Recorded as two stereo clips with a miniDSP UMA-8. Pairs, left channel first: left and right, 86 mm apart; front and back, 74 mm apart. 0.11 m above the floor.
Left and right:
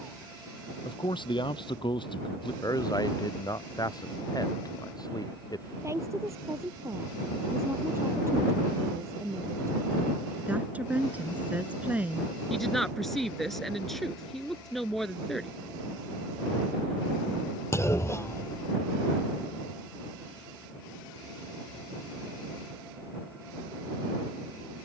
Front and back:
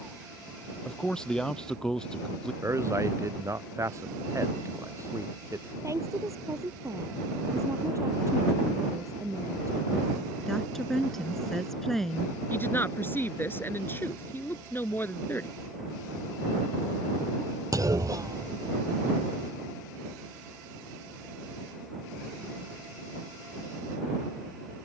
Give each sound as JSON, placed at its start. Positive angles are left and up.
{"t": 0.8, "sound": "a man speaking", "azimuth_deg": 80}
{"t": 2.6, "sound": "a man speaking", "azimuth_deg": 130}
{"t": 5.8, "sound": "a woman speaking", "azimuth_deg": -140}
{"t": 10.5, "sound": "a woman speaking", "azimuth_deg": -80}
{"t": 12.5, "sound": "a woman speaking", "azimuth_deg": 5}
{"t": 17.7, "sound": "a clunk", "azimuth_deg": 145}